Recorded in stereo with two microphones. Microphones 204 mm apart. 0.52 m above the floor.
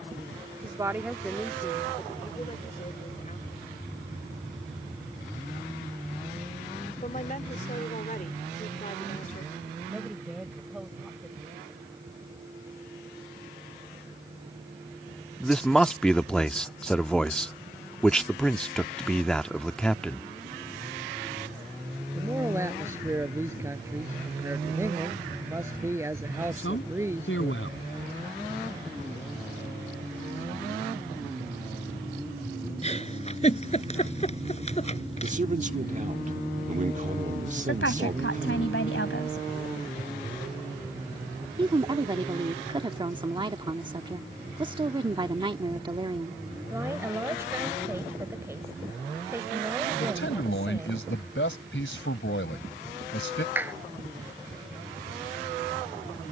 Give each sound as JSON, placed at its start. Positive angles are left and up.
{"t": 0.6, "sound": "a woman speaking", "side_deg": -25}
{"t": 7.0, "sound": "a woman speaking", "side_deg": 40}
{"t": 9.9, "sound": "a woman speaking", "side_deg": -5}
{"t": 15.4, "sound": "a man speaking", "side_deg": 5}
{"t": 22.1, "sound": "a man speaking", "side_deg": -15}
{"t": 26.5, "sound": "a man speaking", "side_deg": 75}
{"t": 32.8, "sound": "a giggle", "side_deg": 30}
{"t": 35.2, "sound": "a man speaking", "side_deg": -40}
{"t": 37.7, "sound": "a woman speaking", "side_deg": 75}
{"t": 41.6, "sound": "a woman speaking", "side_deg": -25}
{"t": 46.7, "sound": "a woman speaking", "side_deg": -15}
{"t": 50.0, "sound": "a man speaking", "side_deg": 70}
{"t": 53.5, "sound": "a clap", "side_deg": -10}